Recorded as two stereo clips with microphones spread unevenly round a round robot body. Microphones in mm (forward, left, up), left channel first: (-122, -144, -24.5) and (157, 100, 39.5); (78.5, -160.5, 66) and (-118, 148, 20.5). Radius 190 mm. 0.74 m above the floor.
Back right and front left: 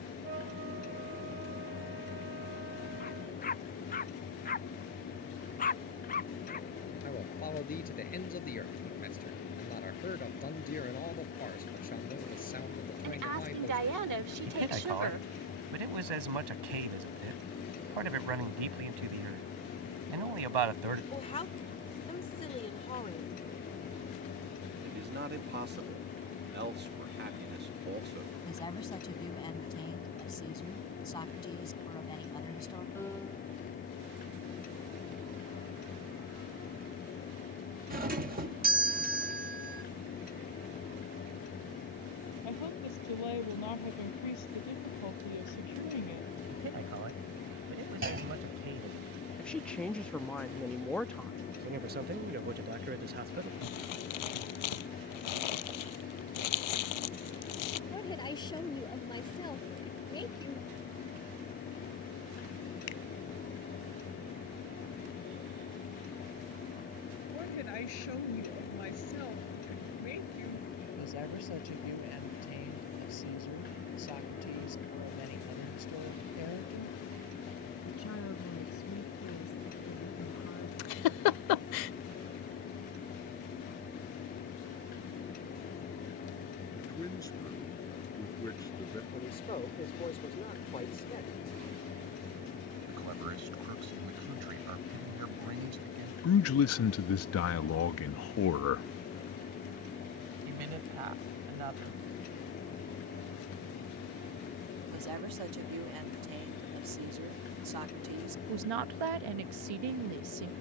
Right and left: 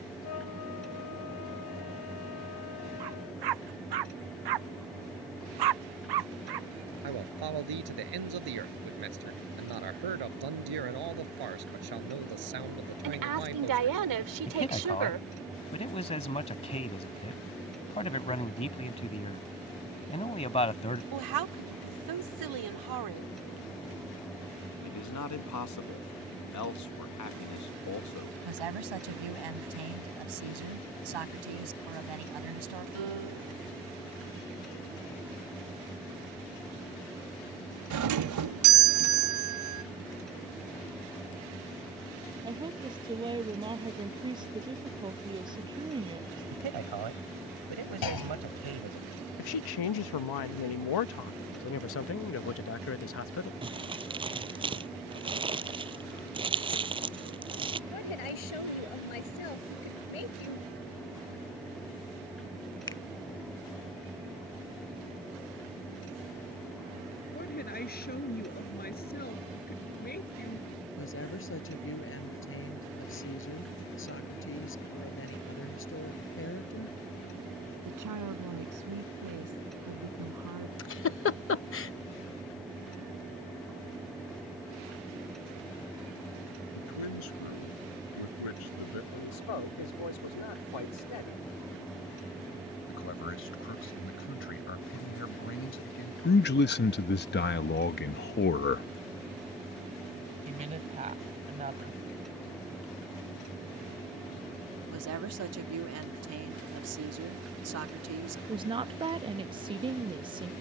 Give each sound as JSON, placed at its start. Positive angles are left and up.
{"t": 0.2, "sound": "a flute", "azimuth_deg": -20}
{"t": 3.0, "sound": "a dog barking", "azimuth_deg": 150}
{"t": 7.0, "sound": "a man speaking", "azimuth_deg": 150}
{"t": 13.0, "sound": "a woman speaking", "azimuth_deg": 90}
{"t": 14.5, "sound": "a man speaking", "azimuth_deg": 20}
{"t": 21.1, "sound": "a woman speaking", "azimuth_deg": 145}
{"t": 24.8, "sound": "a man speaking", "azimuth_deg": -25}
{"t": 28.4, "sound": "a woman speaking", "azimuth_deg": 140}
{"t": 33.0, "sound": "a piano", "azimuth_deg": 135}
{"t": 37.9, "sound": "a doorbell", "azimuth_deg": 115}
{"t": 42.4, "sound": "a woman speaking", "azimuth_deg": -160}
{"t": 46.5, "sound": "a man speaking", "azimuth_deg": 90}
{"t": 48.0, "sound": "a clunk", "azimuth_deg": -20}
{"t": 49.4, "sound": "a woman speaking", "azimuth_deg": -60}
{"t": 51.5, "sound": "a man speaking", "azimuth_deg": -20}
{"t": 53.6, "sound": "crumpling", "azimuth_deg": -160}
{"t": 57.9, "sound": "a woman speaking", "azimuth_deg": -60}
{"t": 62.9, "sound": "a finger snap", "azimuth_deg": -140}
{"t": 67.3, "sound": "a woman speaking", "azimuth_deg": -125}
{"t": 71.0, "sound": "a woman speaking", "azimuth_deg": -115}
{"t": 77.8, "sound": "a woman speaking", "azimuth_deg": 165}
{"t": 80.8, "sound": "a giggle", "azimuth_deg": -105}
{"t": 86.8, "sound": "a man speaking", "azimuth_deg": -55}
{"t": 89.1, "sound": "a man speaking", "azimuth_deg": -65}
{"t": 92.9, "sound": "a man speaking", "azimuth_deg": 5}
{"t": 96.2, "sound": "a man speaking", "azimuth_deg": -120}
{"t": 100.5, "sound": "a woman speaking", "azimuth_deg": 50}
{"t": 104.9, "sound": "a woman speaking", "azimuth_deg": 80}
{"t": 108.5, "sound": "a woman speaking", "azimuth_deg": 55}